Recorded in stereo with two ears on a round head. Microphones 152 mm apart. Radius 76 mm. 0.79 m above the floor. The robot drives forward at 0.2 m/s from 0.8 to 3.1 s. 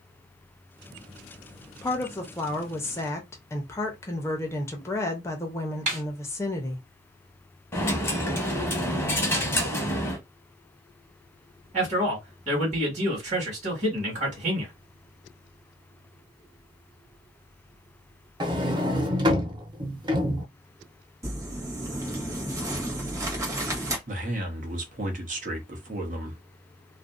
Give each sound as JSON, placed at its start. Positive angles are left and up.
{"t": 1.8, "sound": "a woman speaking", "side_deg": 15, "distance_m": 0.7}
{"t": 5.9, "sound": "a snare drum", "side_deg": -45, "distance_m": 1.1}
{"t": 7.7, "sound": "a dropped coin", "side_deg": 15, "distance_m": 0.7}
{"t": 11.7, "sound": "a man speaking", "side_deg": -45, "distance_m": 1.6}
{"t": 18.4, "sound": "a sliding door", "side_deg": -25, "distance_m": 0.5}
{"t": 21.2, "sound": "crumpling", "side_deg": -20, "distance_m": 1.1}
{"t": 24.1, "sound": "a man speaking", "side_deg": -50, "distance_m": 0.8}